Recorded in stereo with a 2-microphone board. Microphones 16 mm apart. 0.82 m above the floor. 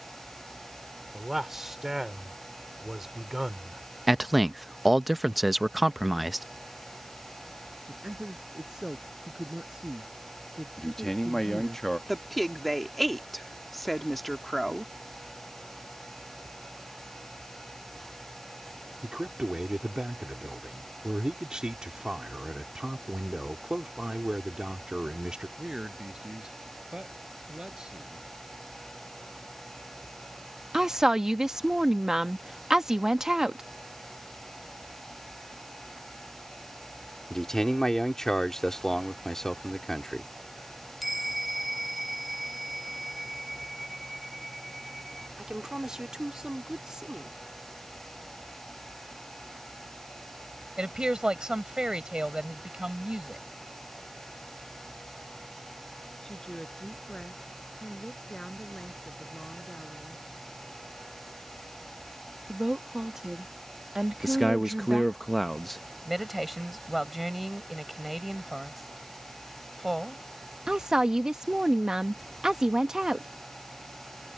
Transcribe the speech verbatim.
The last stand was begun. At length, all differences were compromised. The Athens itself he could not see. Entertaining my young Charles. The pig they ate, said Mister Crow. He crept away to the back of the building, where he could see to fire at a top window close by where the doctor and Mister Weird beasties, but let's see. I saw you this morning, ma'am, as you went out. Detaining my young charge thus long with myself in the country. I can promise you two some good singing. It appears like some fairy tale that has become music. She drew a deep breath and looked down the length of the long gallery. The boat halted, and the sky was clear of clouds. Meditations while journeying in a Canadian forest. Paul? I saw you this morning, ma'am, as you went out.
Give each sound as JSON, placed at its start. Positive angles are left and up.
{"t": 1.1, "sound": "a man speaking", "side_deg": -15}
{"t": 4.1, "sound": "a man speaking", "side_deg": -10}
{"t": 7.9, "sound": "a man speaking", "side_deg": -60}
{"t": 10.8, "sound": "a man speaking", "side_deg": 30}
{"t": 12.1, "sound": "a woman speaking", "side_deg": 0}
{"t": 19.0, "sound": "a man speaking", "side_deg": -70}
{"t": 25.6, "sound": "a man speaking", "side_deg": -75}
{"t": 30.7, "sound": "a woman speaking", "side_deg": -45}
{"t": 37.3, "sound": "a man speaking", "side_deg": 40}
{"t": 41.0, "sound": "a bell", "side_deg": -10}
{"t": 45.4, "sound": "a woman speaking", "side_deg": -45}
{"t": 50.8, "sound": "a woman speaking", "side_deg": -60}
{"t": 56.2, "sound": "a woman speaking", "side_deg": 35}
{"t": 62.5, "sound": "a woman speaking", "side_deg": -35}
{"t": 64.2, "sound": "a man speaking", "side_deg": 0}
{"t": 66.0, "sound": "a woman speaking", "side_deg": -10}
{"t": 70.7, "sound": "a woman speaking", "side_deg": -50}